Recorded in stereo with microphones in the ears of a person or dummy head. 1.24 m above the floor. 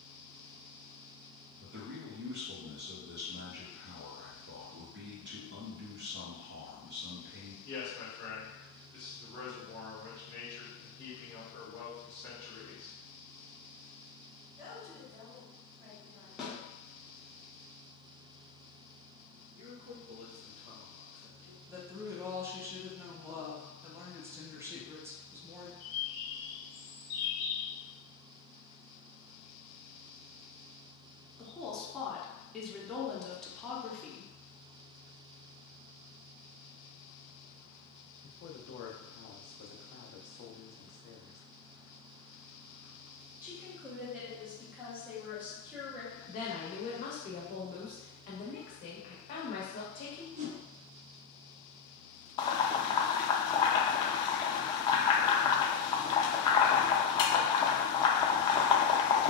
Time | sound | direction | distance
1.6 | a man speaking | 45° right (ahead or behind) | 0.5 m
7.7 | a man speaking | 10° left (ahead or behind) | 1.0 m
14.6 | a woman speaking | 25° right (ahead or behind) | 1.5 m
16.4 | a snare drum | centre (ahead or behind) | 0.7 m
19.6 | a man speaking | 30° right (ahead or behind) | 0.6 m
21.7 | a woman speaking | 15° right (ahead or behind) | 0.5 m
25.8 | a bird | 70° left (ahead or behind) | 0.6 m
31.4 | a woman speaking | 5° left (ahead or behind) | 0.7 m
38.2 | a man speaking | 65° left (ahead or behind) | 0.6 m
43.4 | a woman speaking | 5° right (ahead or behind) | 0.7 m
46.3 | a woman speaking | 45° left (ahead or behind) | 1.1 m
50.4 | a whoosh | 40° right (ahead or behind) | 0.5 m
52.4 | boiling | 25° left (ahead or behind) | 0.5 m